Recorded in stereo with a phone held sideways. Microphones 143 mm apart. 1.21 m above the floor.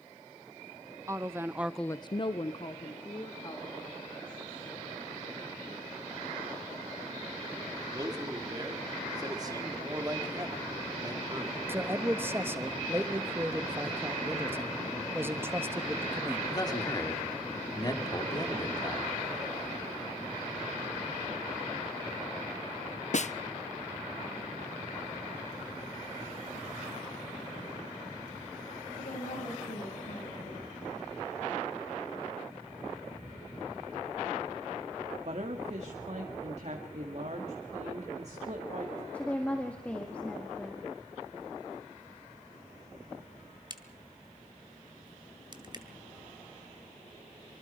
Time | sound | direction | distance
1.1 | a woman speaking | 20° right (ahead or behind) | 1.4 m
7.9 | a man speaking | 25° right (ahead or behind) | 2.5 m
11.7 | a man speaking | 15° right (ahead or behind) | 1.3 m
16.5 | a man speaking | 30° left (ahead or behind) | 3 m
23.1 | a snare drum | 55° left (ahead or behind) | 0.5 m
28.9 | a woman speaking | 75° left (ahead or behind) | 6 m
35.2 | a woman speaking | 50° right (ahead or behind) | 2 m
39.1 | a woman speaking | 10° left (ahead or behind) | 1.8 m
43.7 | a crack | 35° right (ahead or behind) | 2 m